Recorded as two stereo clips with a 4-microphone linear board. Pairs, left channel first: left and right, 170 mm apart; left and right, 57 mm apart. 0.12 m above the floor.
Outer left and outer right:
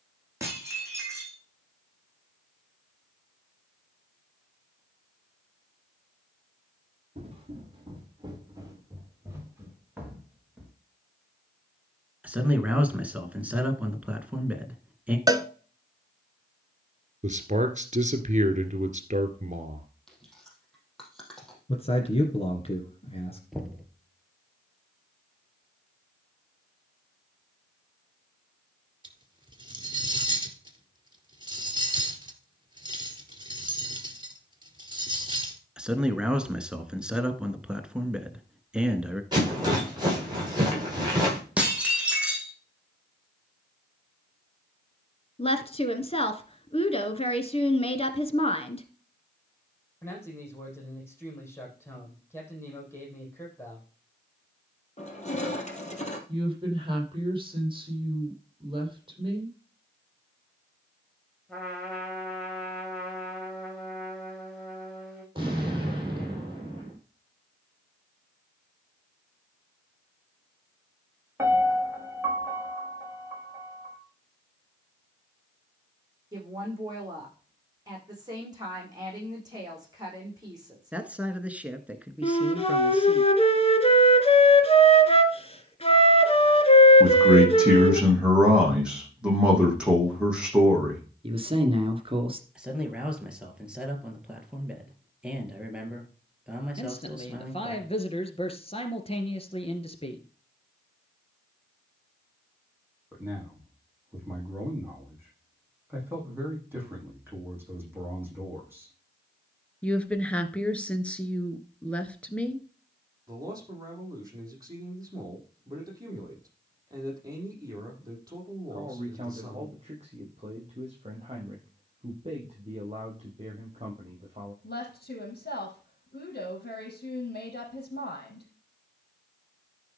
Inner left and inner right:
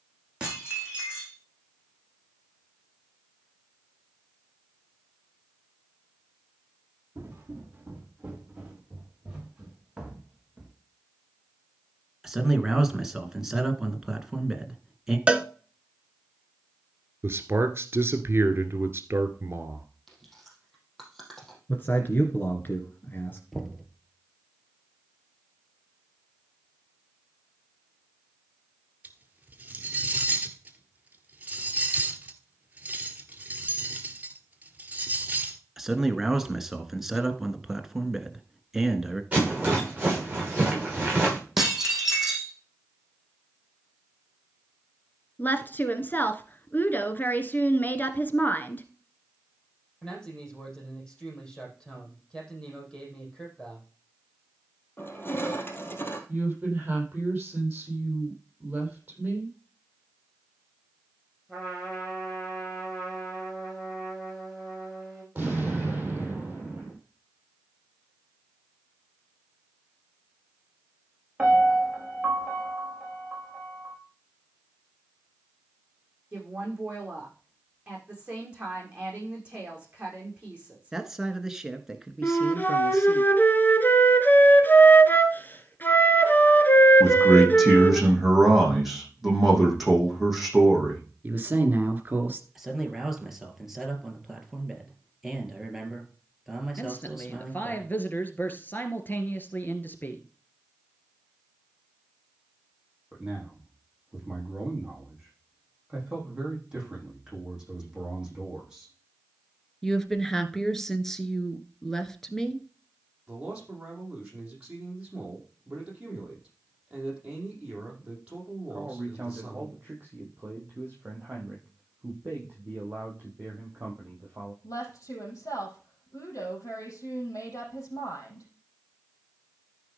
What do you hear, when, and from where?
0.4 s dishes clattering: 15° right (ahead or behind), 5.5 m
7.2 s footsteps: 35° right (ahead or behind), 2.5 m; by 10.7 s 10° right (ahead or behind), 5 m
12.2 s a man speaking: 10° right (ahead or behind), 1.6 m
15.3 s a cowbell: 20° right (ahead or behind), 0.8 m
17.2 s a man speaking: 45° right (ahead or behind), 1.4 m
20.1 s chewing: 5° left (ahead or behind), 4 m
21.7 s a man speaking: 35° left (ahead or behind), 2 m
23.5 s knocking: centre (ahead or behind), 1.7 m
29.0 s cutlery clinking: 25° right (ahead or behind), 1.3 m
35.8 s a man speaking: 5° right (ahead or behind), 1.3 m
39.3 s a rattle: 25° right (ahead or behind), 7.5 m
41.6 s dishes clattering: 5° right (ahead or behind), 4 m
45.4 s a woman speaking: 35° left (ahead or behind), 1.3 m
50.0 s a man speaking: 15° left (ahead or behind), 5.5 m
55.0 s crushing: 45° left (ahead or behind), 2.5 m
56.3 s a woman speaking: 30° right (ahead or behind), 4.5 m
61.5 s a trumpet: centre (ahead or behind), 7 m
65.3 s an explosion: 30° right (ahead or behind), 4.5 m
71.4 s a piano: 15° right (ahead or behind), 5.5 m
76.3 s a woman speaking: 20° right (ahead or behind), 6.5 m
80.9 s a man speaking: 10° right (ahead or behind), 1.2 m
82.2 s a flute: 35° left (ahead or behind), 1.3 m
87.0 s a man speaking: 5° right (ahead or behind), 5 m
91.2 s a man speaking: 30° right (ahead or behind), 1.9 m
92.5 s a man speaking: 5° right (ahead or behind), 3 m
96.8 s a man speaking: 35° left (ahead or behind), 1.8 m
103.1 s a man speaking: 10° right (ahead or behind), 6.5 m
109.8 s a woman speaking: 5° left (ahead or behind), 1.4 m
113.3 s a man speaking: 20° right (ahead or behind), 5.5 m
118.7 s a man speaking: 35° right (ahead or behind), 7.5 m
124.6 s a woman speaking: 70° left (ahead or behind), 4.5 m